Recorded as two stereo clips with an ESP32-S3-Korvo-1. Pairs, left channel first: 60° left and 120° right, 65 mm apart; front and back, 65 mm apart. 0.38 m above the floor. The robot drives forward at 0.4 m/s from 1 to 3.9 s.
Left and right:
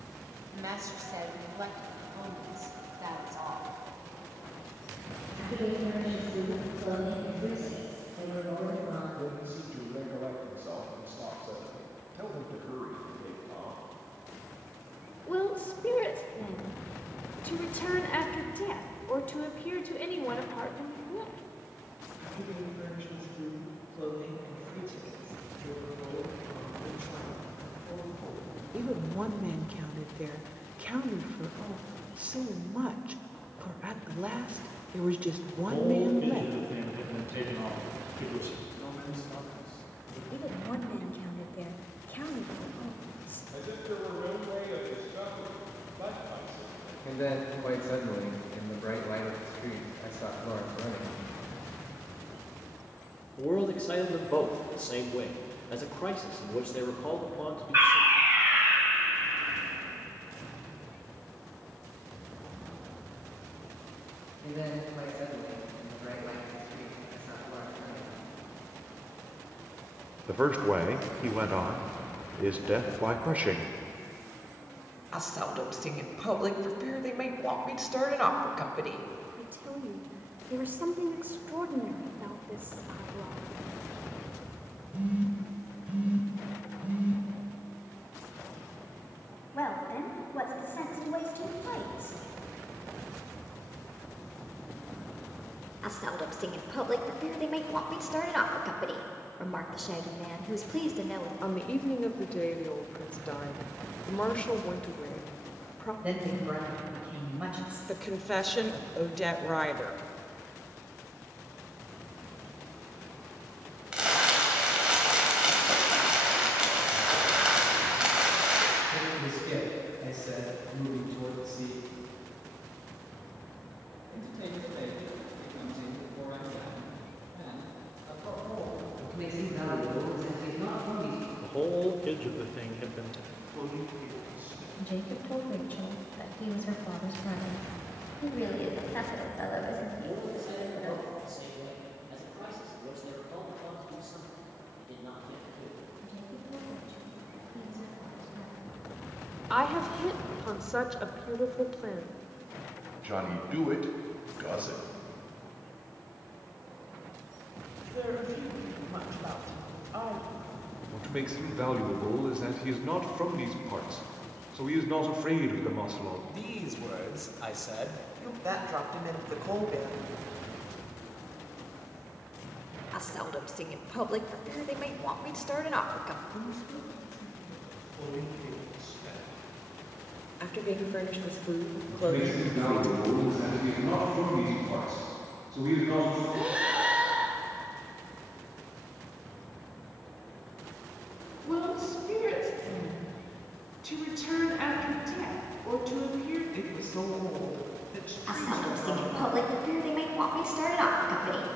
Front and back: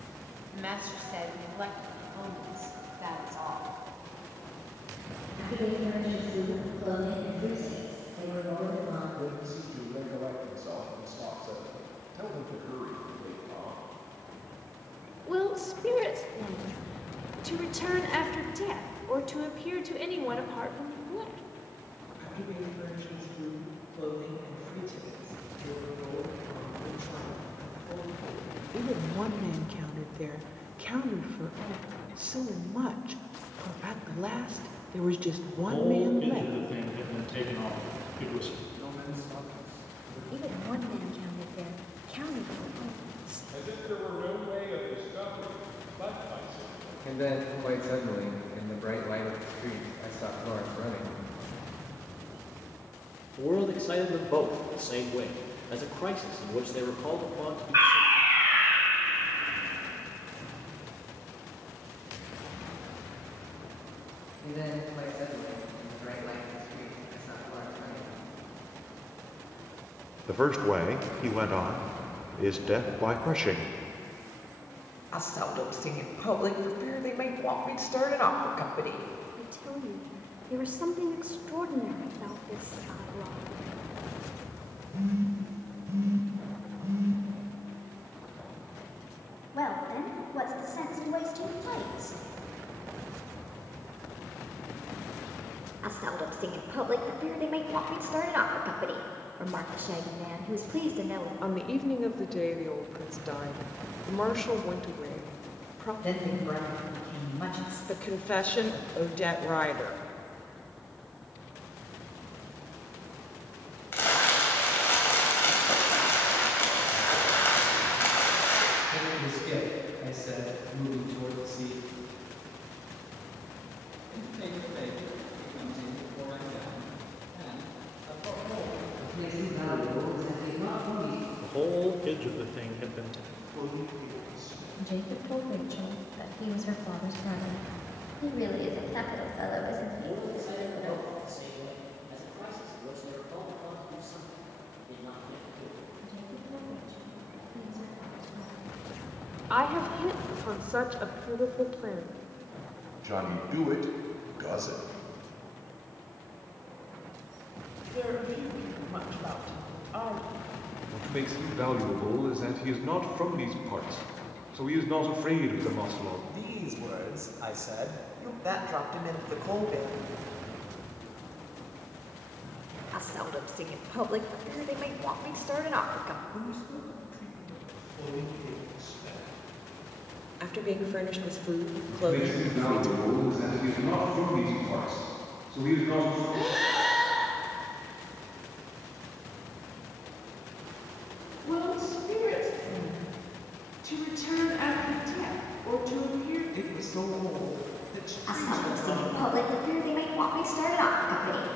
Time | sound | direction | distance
0.5 | a woman speaking | 115° right | 1.6 m
5.4 | a woman speaking | 155° right | 7 m
9.2 | a man speaking | 170° right | 1.8 m
15.3 | a woman speaking | 90° left | 1.0 m
22.2 | a woman speaking | 65° right | 5.5 m
28.7 | a woman speaking | 145° right | 0.8 m
35.6 | a man speaking | 75° right | 3 m
38.8 | a man speaking | 135° left | 1.8 m
40.3 | a woman speaking | 110° left | 1.2 m
43.5 | a man speaking | 115° right | 2 m
47.0 | a man speaking | 30° left | 1.6 m
53.4 | a man speaking | 25° left | 1.2 m
57.7 | a fire alarm | 155° right | 4.5 m
64.4 | a man speaking | 70° right | 4 m
70.3 | a man speaking | 115° right | 0.8 m
75.1 | a woman speaking | 35° right | 1.6 m
79.4 | a woman speaking | 135° right | 1.0 m
84.9 | a phone buzzing | 175° right | 1.4 m
89.5 | a woman speaking | 5° left | 2.5 m
95.8 | a woman speaking | 155° left | 1.0 m
101.4 | a woman speaking | 70° left | 0.9 m
106.0 | a woman speaking | 60° right | 2 m
107.9 | a woman speaking | 35° right | 0.8 m
113.9 | crumpling | 50° right | 2 m
118.9 | a man speaking | 100° right | 7 m
124.1 | a man speaking | 95° right | 6 m
129.0 | a man speaking | 165° right | 4 m
131.4 | a man speaking | 110° left | 1.0 m
133.3 | a man speaking | straight behind | 2.5 m
134.8 | a woman speaking | straight ahead | 2 m
138.2 | a woman speaking | 5° left | 3 m
140.0 | a man speaking | 135° right | 7 m
146.0 | a woman speaking | 165° right | 5 m
149.5 | a woman speaking | 175° left | 0.8 m
153.0 | a man speaking | 175° left | 1.7 m
157.9 | a woman speaking | 120° right | 2 m
160.9 | a man speaking | 160° right | 1.4 m
166.3 | a man speaking | 150° left | 1.5 m
168.4 | a man speaking | 145° right | 1.6 m
172.9 | a woman speaking | 135° left | 1.0 m
176.3 | a man speaking | 55° left | 2.5 m
177.7 | a man speaking | 25° right | 5 m
180.4 | a woman speaking | 105° left | 1.3 m
181.9 | a man speaking | 105° right | 7 m
186.3 | breathing | 100° right | 0.9 m
191.4 | a woman speaking | 35° right | 4 m
196.5 | a woman speaking | 5° right | 3 m
198.3 | a woman speaking | 45° right | 3 m